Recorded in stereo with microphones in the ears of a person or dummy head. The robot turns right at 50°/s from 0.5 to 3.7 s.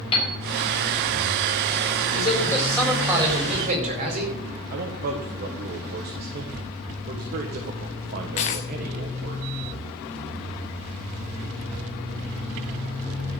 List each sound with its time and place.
0.1 s a piano: 30° left (ahead or behind), 4.5 m
2.1 s a man speaking: 140° left, 4.5 m; by 4.3 s 140° right, 4.5 m
4.7 s a man speaking: 50° right (ahead or behind), 1.7 m
8.4 s a dropped coin: 35° left (ahead or behind), 1.1 m